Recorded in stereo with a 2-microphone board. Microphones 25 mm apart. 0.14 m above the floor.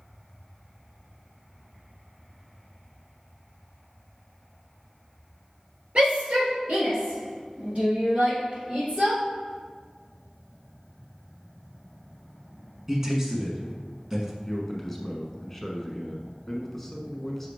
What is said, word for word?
Mister Penis, do you like pizza? He tasted it, and he opened his mouth and shut it again, and with a sudden voice,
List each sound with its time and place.
6.0 s a shout: 50° right (ahead or behind), 3 m; by 9.2 s 65° right (ahead or behind), 5 m
12.9 s a man speaking: 20° right (ahead or behind), 1.1 m
14.4 s a man speaking: 10° left (ahead or behind), 1.2 m